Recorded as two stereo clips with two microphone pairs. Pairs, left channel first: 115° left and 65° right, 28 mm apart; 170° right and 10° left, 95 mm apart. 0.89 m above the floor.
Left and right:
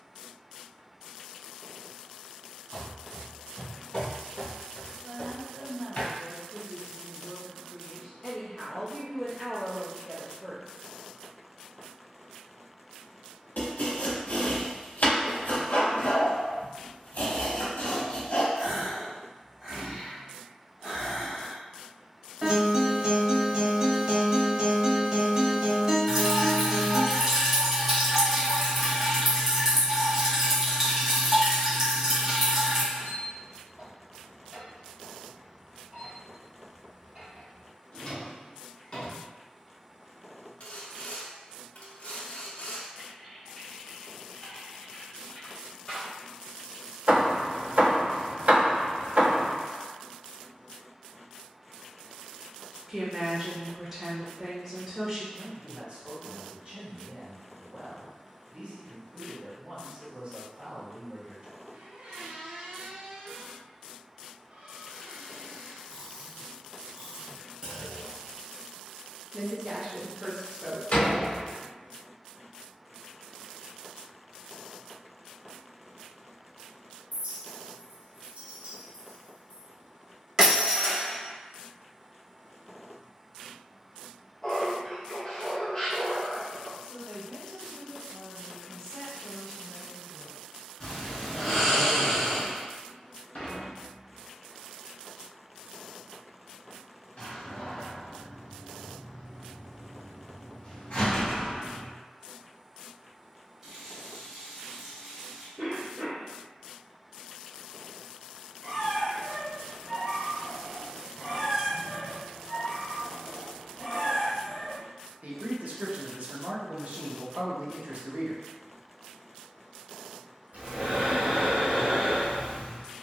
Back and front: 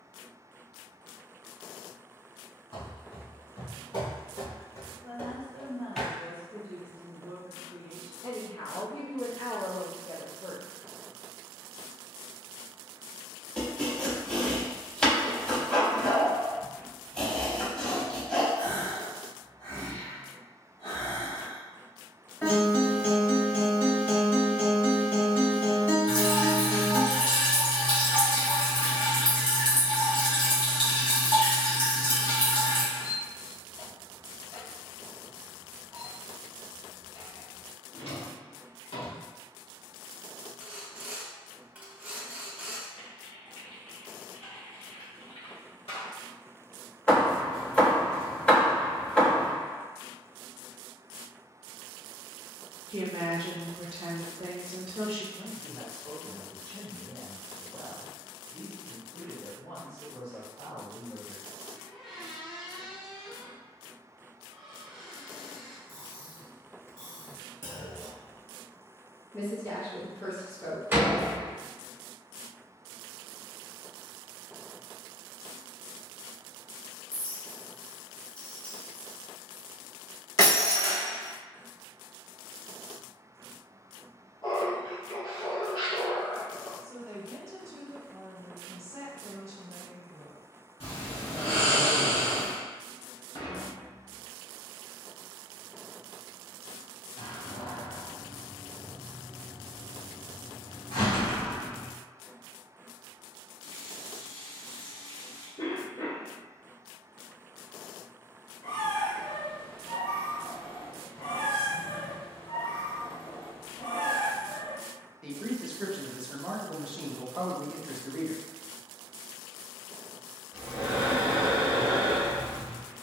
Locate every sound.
2.7 s running footsteps: 175° right, 1.9 m; by 6.0 s 105° left, 1.2 m
5.0 s a woman speaking: 55° right, 0.9 m
8.2 s a woman speaking: 170° right, 0.7 m
13.6 s chopping: 110° left, 0.8 m
18.6 s a gasp: 130° right, 1.4 m
22.4 s a guitar: 110° right, 0.9 m
26.1 s dripping: 145° right, 0.9 m
33.0 s a squeak: 125° right, 2.0 m
37.9 s a drawer: 170° left, 0.9 m
40.6 s sawing: 85° left, 0.6 m
43.0 s typing on a keyboard: straight behind, 1.4 m
47.1 s hammering: 95° right, 0.9 m
52.9 s a woman speaking: 10° left, 0.6 m
55.3 s a man speaking: 115° right, 1.4 m
61.7 s a squeak: 85° right, 0.7 m
65.9 s cutlery clinking: 150° right, 1.7 m
67.6 s a clunk: 130° right, 1.2 m
69.3 s a woman speaking: 120° right, 1.1 m
70.9 s a door slam: 85° left, 0.7 m
77.1 s a clink: 95° right, 0.8 m
80.4 s breaking glass: 125° right, 1.5 m
84.4 s laughter: 175° right, 0.5 m
86.8 s a woman speaking: 55° left, 0.9 m
90.8 s snoring: 170° right, 1.7 m
93.3 s dishes clattering: 150° left, 1.0 m
97.2 s a door slam: 160° left, 1.0 m
103.6 s a running tap: 145° right, 1.2 m
105.6 s a cough: 135° right, 1.6 m
108.6 s a squeak: 145° right, 1.1 m
115.2 s a man speaking: 75° right, 0.7 m
120.5 s breathing: 60° right, 0.8 m